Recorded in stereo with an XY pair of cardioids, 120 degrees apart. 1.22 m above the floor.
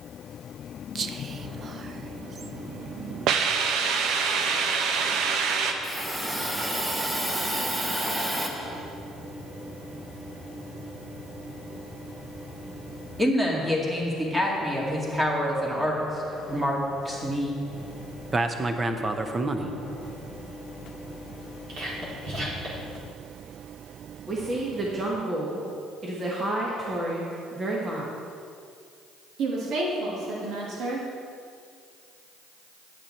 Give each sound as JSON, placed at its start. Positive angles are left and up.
{"t": 0.9, "sound": "whispering", "azimuth_deg": -40, "distance_m": 0.6}
{"t": 3.3, "sound": "a hiss", "azimuth_deg": -65, "distance_m": 0.9}
{"t": 5.8, "sound": "a hiss", "azimuth_deg": -15, "distance_m": 1.1}
{"t": 13.2, "sound": "a woman speaking", "azimuth_deg": -10, "distance_m": 2.5}
{"t": 18.3, "sound": "a man speaking", "azimuth_deg": -20, "distance_m": 0.8}
{"t": 21.7, "sound": "whispering", "azimuth_deg": -65, "distance_m": 4.0}
{"t": 24.3, "sound": "a woman speaking", "azimuth_deg": -30, "distance_m": 1.4}
{"t": 29.4, "sound": "a woman speaking", "azimuth_deg": -65, "distance_m": 2.5}